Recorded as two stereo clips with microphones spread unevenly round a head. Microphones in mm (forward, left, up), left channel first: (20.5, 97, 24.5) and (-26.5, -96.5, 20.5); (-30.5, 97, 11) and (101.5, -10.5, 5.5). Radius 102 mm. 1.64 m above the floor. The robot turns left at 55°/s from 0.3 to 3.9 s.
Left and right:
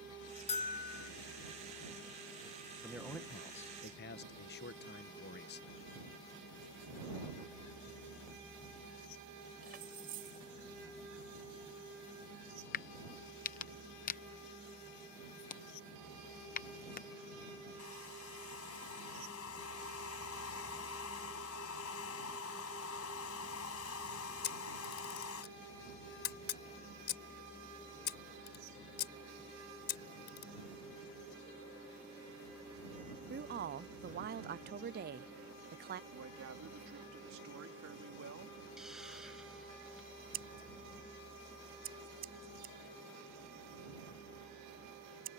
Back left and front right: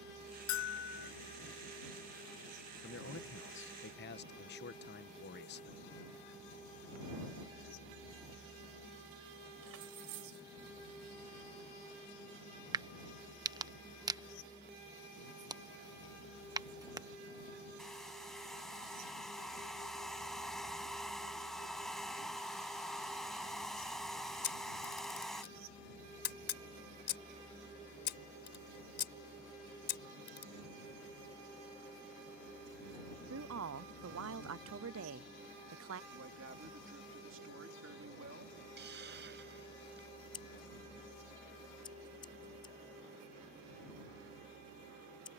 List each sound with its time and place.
0.5 s a bell: 140° left; by 1.1 s 105° left
2.8 s a man speaking: straight behind; by 5.8 s 120° left
9.6 s keys jangling: 50° right
12.7 s a crack: 30° left
17.8 s a hair dryer: 55° left
24.4 s a camera shutter: 120° left
33.3 s a woman speaking: 55° right
36.1 s a man speaking: 75° right
38.8 s a hiss: 15° right
40.3 s scissors: 150° right